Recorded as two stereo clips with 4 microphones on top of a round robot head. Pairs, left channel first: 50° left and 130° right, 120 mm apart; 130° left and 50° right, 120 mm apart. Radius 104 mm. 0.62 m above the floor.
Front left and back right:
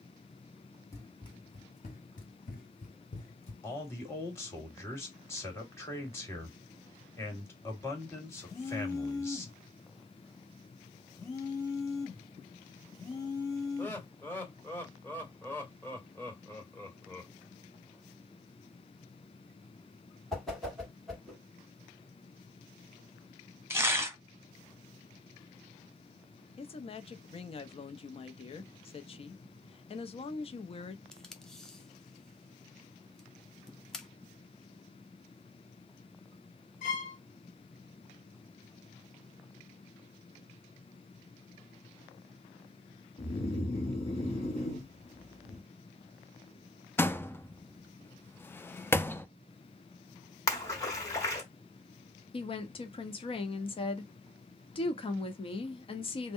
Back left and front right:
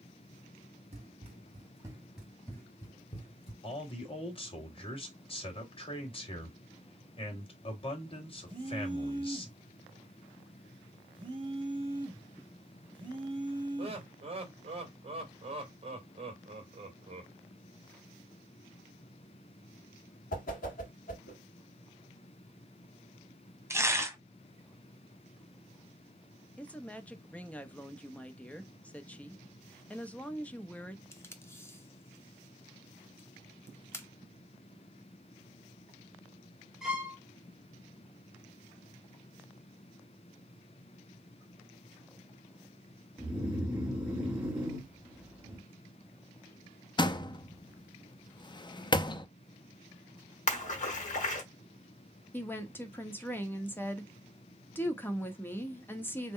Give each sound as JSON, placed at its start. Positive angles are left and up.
{"t": 0.9, "sound": "running footsteps", "azimuth_deg": -15, "distance_m": 1.3}
{"t": 3.6, "sound": "a man speaking", "azimuth_deg": 110, "distance_m": 1.9}
{"t": 8.5, "sound": "a phone buzzing", "azimuth_deg": -10, "distance_m": 1.7}
{"t": 13.8, "sound": "laughter", "azimuth_deg": -25, "distance_m": 1.8}
{"t": 20.3, "sound": "a whoosh", "azimuth_deg": 135, "distance_m": 1.1}
{"t": 23.7, "sound": "tearing paper", "azimuth_deg": -90, "distance_m": 1.2}
{"t": 26.6, "sound": "a woman speaking", "azimuth_deg": 55, "distance_m": 0.7}
{"t": 31.1, "sound": "tape being pulled", "azimuth_deg": 125, "distance_m": 1.0}
{"t": 36.8, "sound": "a violin", "azimuth_deg": 35, "distance_m": 1.0}
{"t": 43.2, "sound": "snoring", "azimuth_deg": 30, "distance_m": 1.6}
{"t": 47.0, "sound": "a door slam", "azimuth_deg": 110, "distance_m": 0.6}
{"t": 50.5, "sound": "a splash", "azimuth_deg": 115, "distance_m": 1.5}
{"t": 52.3, "sound": "a woman speaking", "azimuth_deg": 65, "distance_m": 1.1}